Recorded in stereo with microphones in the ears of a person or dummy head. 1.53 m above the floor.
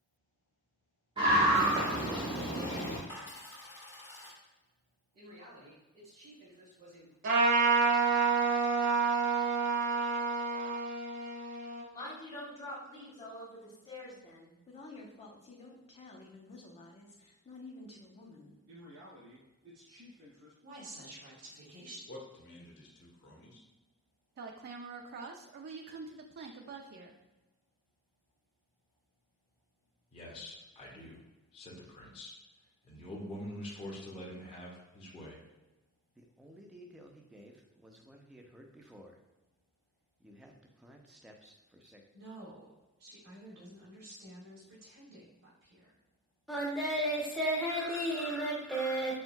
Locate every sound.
1.2 s a scream: 25° right (ahead or behind), 1.2 m; by 3.0 s 35° left (ahead or behind), 0.8 m
3.1 s a dropped coin: 15° left (ahead or behind), 2.0 m
5.1 s a man speaking: 30° right (ahead or behind), 1.9 m
7.2 s a trumpet: 70° right (ahead or behind), 1.1 m
11.9 s a woman speaking: 30° left (ahead or behind), 1.3 m
14.7 s a woman speaking: 30° left (ahead or behind), 0.8 m
18.6 s a man speaking: 85° right, 1.8 m
20.6 s a woman speaking: 55° right (ahead or behind), 1.4 m
22.1 s a man speaking: 70° left (ahead or behind), 1.5 m
24.4 s a woman speaking: 50° right (ahead or behind), 0.5 m
30.1 s a man speaking: 30° left (ahead or behind), 0.9 m
36.1 s a man speaking: 5° right (ahead or behind), 0.5 m
42.1 s a woman speaking: 70° right (ahead or behind), 1.8 m
46.5 s singing: centre (ahead or behind), 0.7 m